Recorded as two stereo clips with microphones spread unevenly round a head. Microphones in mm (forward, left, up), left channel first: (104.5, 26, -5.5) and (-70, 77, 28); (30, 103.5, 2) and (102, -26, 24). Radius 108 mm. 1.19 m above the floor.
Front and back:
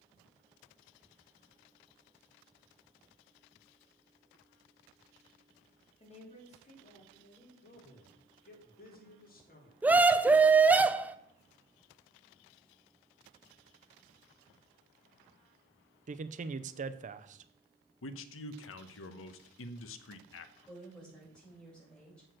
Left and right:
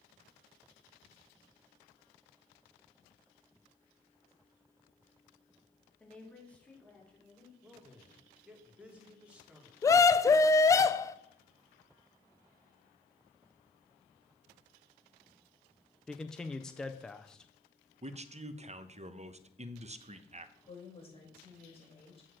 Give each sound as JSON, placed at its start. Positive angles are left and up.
{"t": 6.0, "sound": "a woman speaking", "azimuth_deg": 35, "distance_m": 2.5}
{"t": 7.6, "sound": "a man speaking", "azimuth_deg": 20, "distance_m": 3.0}
{"t": 9.8, "sound": "a scream", "azimuth_deg": 75, "distance_m": 0.6}
{"t": 16.1, "sound": "a man speaking", "azimuth_deg": -175, "distance_m": 0.5}
{"t": 18.0, "sound": "a man speaking", "azimuth_deg": -15, "distance_m": 0.9}
{"t": 20.7, "sound": "a woman speaking", "azimuth_deg": 70, "distance_m": 6.0}